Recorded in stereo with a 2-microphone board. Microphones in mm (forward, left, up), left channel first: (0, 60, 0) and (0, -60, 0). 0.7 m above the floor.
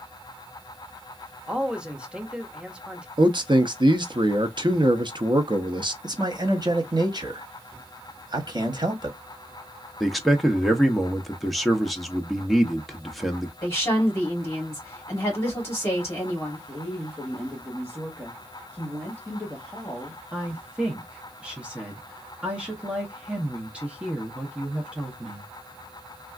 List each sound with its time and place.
1.5 s a man speaking: 10° right (ahead or behind), 0.7 m
3.2 s a man speaking: 40° right (ahead or behind), 0.5 m
6.0 s a man speaking: 35° right (ahead or behind), 1.0 m
10.0 s a man speaking: centre (ahead or behind), 0.6 m
13.6 s a woman speaking: 20° left (ahead or behind), 2.0 m
16.7 s a woman speaking: 15° left (ahead or behind), 1.2 m
20.3 s a woman speaking: 10° right (ahead or behind), 0.7 m